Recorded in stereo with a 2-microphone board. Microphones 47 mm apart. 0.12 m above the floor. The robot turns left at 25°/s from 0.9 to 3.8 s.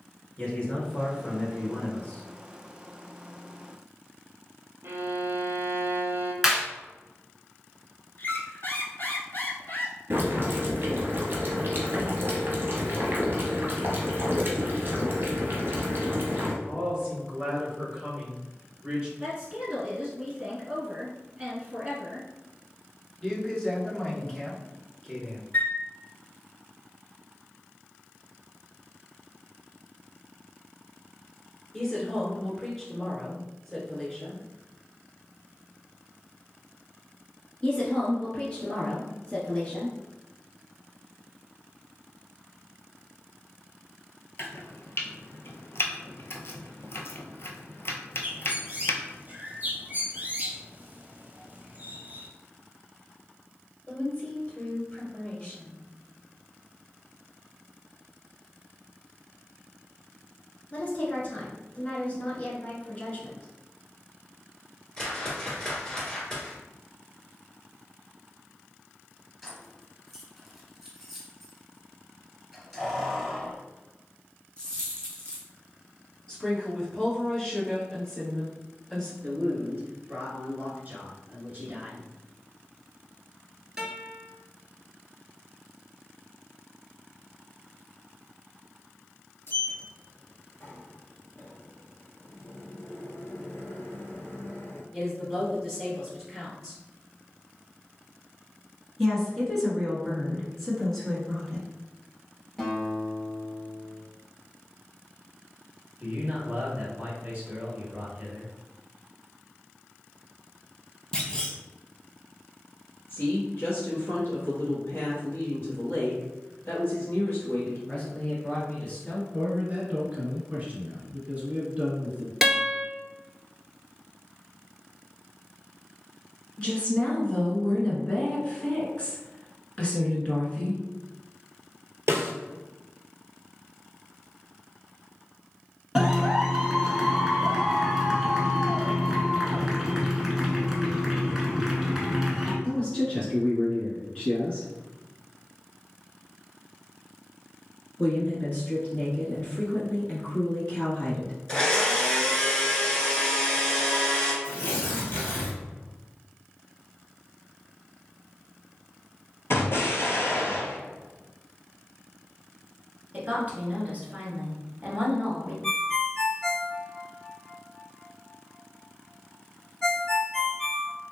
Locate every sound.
0.4 s a man speaking: 145° left, 1.5 m; by 2.2 s 110° left, 1.5 m
4.8 s a violin: 60° right (ahead or behind), 0.5 m
6.4 s a clap: 10° right (ahead or behind), 1.0 m
8.2 s a squeak: 50° left (ahead or behind), 0.6 m
10.1 s boiling: 50° right (ahead or behind), 1.2 m
16.6 s a woman speaking: 20° right (ahead or behind), 1.6 m
19.2 s a woman speaking: 25° right (ahead or behind), 1.4 m
23.2 s a man speaking: 15° left (ahead or behind), 1.4 m
25.5 s a flute: 40° left (ahead or behind), 0.8 m
31.7 s a woman speaking: 5° left (ahead or behind), 1.2 m
37.6 s a woman speaking: 20° left (ahead or behind), 1.6 m
44.4 s chopping: 60° left (ahead or behind), 0.5 m
48.2 s a bird: 35° right (ahead or behind), 0.8 m
53.9 s a woman speaking: 20° left (ahead or behind), 2.0 m
60.7 s a woman speaking: 30° left (ahead or behind), 1.2 m
65.0 s a whoosh: 20° left (ahead or behind), 1.8 m
69.4 s keys jangling: centre (ahead or behind), 1.6 m
74.6 s a dropped coin: 20° left (ahead or behind), 2.0 m
76.3 s a woman speaking: 20° left (ahead or behind), 1.8 m
79.2 s a man speaking: 30° right (ahead or behind), 1.3 m
83.8 s a guitar: 15° right (ahead or behind), 0.8 m
89.5 s a sliding door: 55° left (ahead or behind), 0.9 m
94.9 s a woman speaking: 5° right (ahead or behind), 1.2 m
99.0 s a woman speaking: 5° left (ahead or behind), 1.2 m
102.6 s a guitar: centre (ahead or behind), 1.6 m
106.0 s a man speaking: 25° right (ahead or behind), 1.2 m
111.1 s a clunk: 20° left (ahead or behind), 0.7 m
113.1 s a woman speaking: 45° left (ahead or behind), 1.7 m
117.9 s a man speaking: 20° left (ahead or behind), 1.1 m
119.3 s a man speaking: 30° right (ahead or behind), 1.3 m
122.4 s a guitar: 10° right (ahead or behind), 1.0 m
126.6 s a woman speaking: 25° left (ahead or behind), 1.2 m
132.1 s a snare drum: 65° right (ahead or behind), 0.7 m
135.9 s a clap: 10° right (ahead or behind), 0.8 m
142.6 s a man speaking: 20° left (ahead or behind), 1.8 m
148.0 s a woman speaking: 30° left (ahead or behind), 1.7 m
151.5 s a blender: 20° left (ahead or behind), 1.2 m
154.4 s tearing paper: 50° left (ahead or behind), 1.0 m
159.5 s an explosion: 60° left (ahead or behind), 0.6 m
163.1 s a woman speaking: 35° right (ahead or behind), 1.3 m
165.6 s a ringtone: 15° left (ahead or behind), 0.6 m